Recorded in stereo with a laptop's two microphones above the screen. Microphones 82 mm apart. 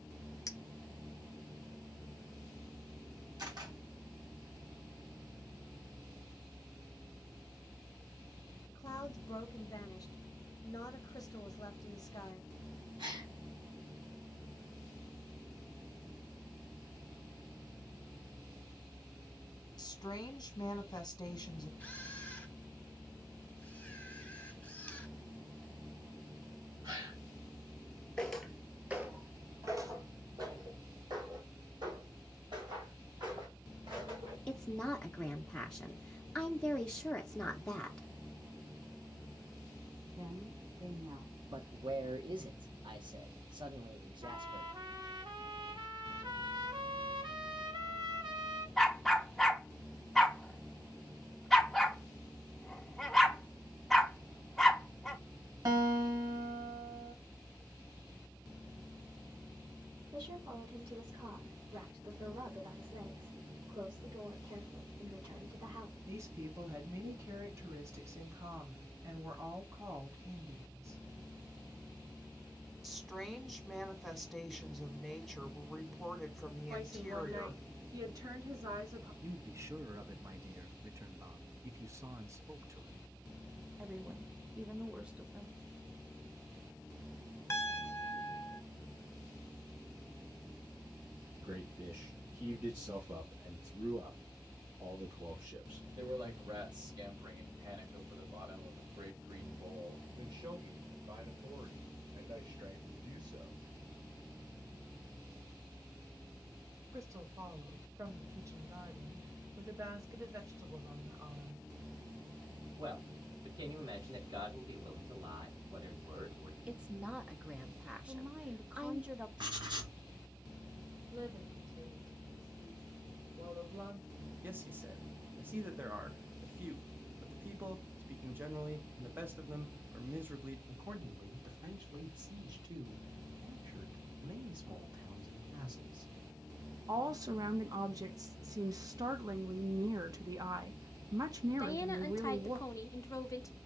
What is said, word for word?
Clouds broke and vanished. Not a crystal was left in the sky. Strange manifestations of It's not a grand passion. I'm very sure it's not that. Then they met. But where is it? I said, suddenly exasperated. Fisher followed him to his car, wrapped the fur rug about his legs, closed the door carefully, and returned to the house. These people had many characteristics in common and were all called Indians. Strange manifestations of nature were reported from the Twice interior. In one night, he had turned his eyes upon... You'd be sure of it, my dear, returned Bob, if you saw and spoke to him. Everyone, even the worst of them. The great fish heaved itself up and threw up all the twelve ships. They were like rats scampering in panic over the bottom of a great green bowl. Then show me thine authority and thy strength to do so. Crystal followed from the kitchen garden with a basket of vegetables on her arm. Well, but can you imagine that God will be willing to lie, whether in word or... It's not a grand passion. Her mind conjured I'm... up... Levin pretended to be asleep, while Oblonsky... Yes, he said. I see that there are, but few. But the people, speaking generally, and the best of them, are miserably... Accordingly, the French laid siege to and captured many small towns and castles. All surrounding objects seemed startlingly near to the eye, much nearer Diana than they really were. Diana untied the pony and drove into...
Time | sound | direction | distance
0.5 | a clink | 45° left (ahead or behind) | 0.6 m
3.4 | a camera shutter | 55° right (ahead or behind) | 1.8 m
8.7 | a woman speaking | 50° left (ahead or behind) | 0.6 m
13.0 | a gasp | 80° right | 2.5 m
19.8 | a woman speaking | 55° left (ahead or behind) | 1.0 m
21.8 | a camera shutter | 20° left (ahead or behind) | 0.7 m
26.8 | a gasp | 55° right (ahead or behind) | 2 m
28.2 | footsteps | 10° left (ahead or behind) | 1.0 m
34.5 | a woman speaking | 10° left (ahead or behind) | 0.7 m
40.0 | a woman speaking | 80° right | 2.5 m
41.5 | a man speaking | 75° right (ahead or behind) | 0.9 m
44.2 | a trumpet | 70° right (ahead or behind) | 1.1 m
48.8 | a dog barking | centre (ahead or behind) | 0.9 m
55.6 | a guitar | 55° right (ahead or behind) | 1.6 m
60.1 | a woman speaking | 70° right (ahead or behind) | 2.5 m
66.1 | a woman speaking | 35° right (ahead or behind) | 1.3 m
72.8 | a woman speaking | centre (ahead or behind) | 1.3 m
76.7 | a woman speaking | 50° right (ahead or behind) | 2.5 m
79.2 | a man speaking | 35° right (ahead or behind) | 0.8 m
83.8 | a woman speaking | 15° right (ahead or behind) | 0.5 m
87.5 | a piano | 35° left (ahead or behind) | 0.6 m
91.4 | a man speaking | 35° right (ahead or behind) | 1.5 m
96.0 | a man speaking | 60° right (ahead or behind) | 2 m
100.1 | a man speaking | 70° right (ahead or behind) | 1.7 m
106.9 | a woman speaking | 40° right (ahead or behind) | 1.3 m
112.8 | a man speaking | 55° right (ahead or behind) | 3 m
116.7 | a woman speaking | 15° right (ahead or behind) | 0.6 m
118.1 | a woman speaking | 15° right (ahead or behind) | 0.5 m
119.4 | writing | 70° right (ahead or behind) | 2.5 m
121.1 | a woman speaking | 45° right (ahead or behind) | 1.2 m
124.4 | a man speaking | 25° right (ahead or behind) | 0.9 m
130.7 | a man speaking | 70° right (ahead or behind) | 1.6 m
136.9 | a woman speaking | 50° right (ahead or behind) | 0.7 m
141.6 | a woman speaking | 40° left (ahead or behind) | 0.6 m